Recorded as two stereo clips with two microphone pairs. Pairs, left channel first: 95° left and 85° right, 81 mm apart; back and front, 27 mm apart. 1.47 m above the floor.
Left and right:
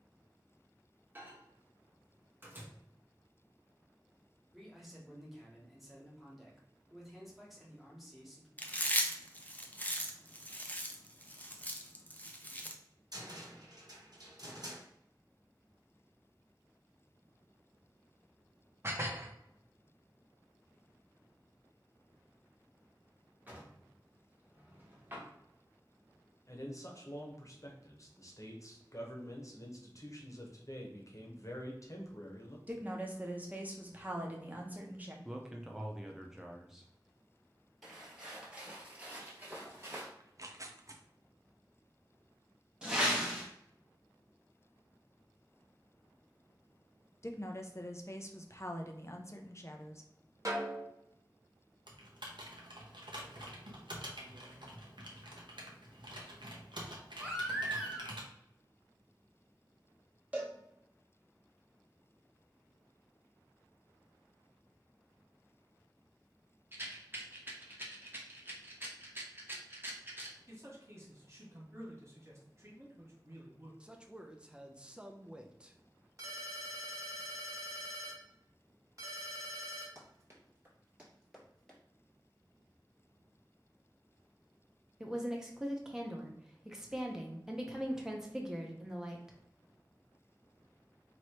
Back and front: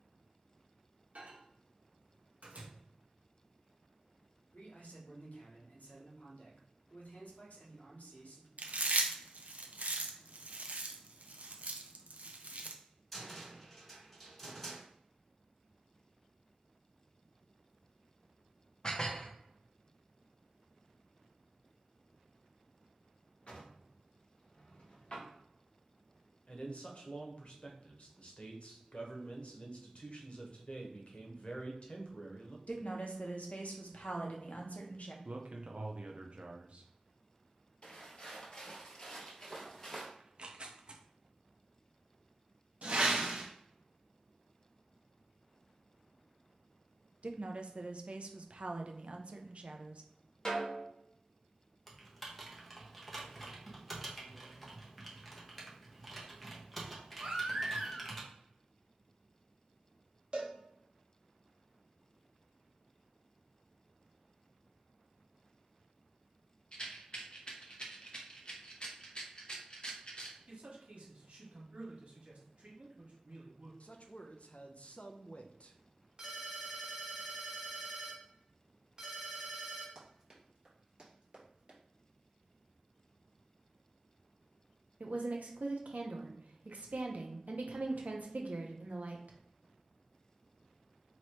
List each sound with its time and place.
1.1 s a microwave: 20° right, 1.0 m
4.5 s a man speaking: 175° right, 1.3 m
8.6 s chewing: 25° left, 0.6 m
13.1 s a cupboard door: 95° right, 2 m
18.8 s dishes clattering: 130° right, 0.8 m
23.5 s a drawer: 150° right, 1.2 m
26.5 s a man speaking: 140° left, 1.0 m
32.7 s a woman speaking: 155° right, 0.9 m
35.2 s a man speaking: 5° right, 0.5 m
37.8 s footsteps: 170° right, 1.9 m; by 40.1 s 110° right, 1.8 m
40.2 s tearing paper: 45° right, 0.5 m
42.8 s a whoosh: 10° right, 1.1 m
47.2 s a woman speaking: 40° left, 0.6 m
50.5 s a snare drum: 125° right, 1.0 m
51.9 s typing on a keyboard: 90° right, 1.0 m
57.2 s a baby crying: 15° right, 1.8 m
60.3 s a cowbell: 25° right, 1.1 m
66.7 s a rattle: 140° right, 0.9 m
70.5 s a man speaking: 30° right, 1.6 m
73.8 s a man speaking: 160° right, 0.6 m
76.2 s a ringtone: 50° right, 1.6 m
80.0 s running footsteps: 60° right, 2 m; by 81.8 s 15° left, 1.9 m
85.0 s a woman speaking: 5° right, 0.9 m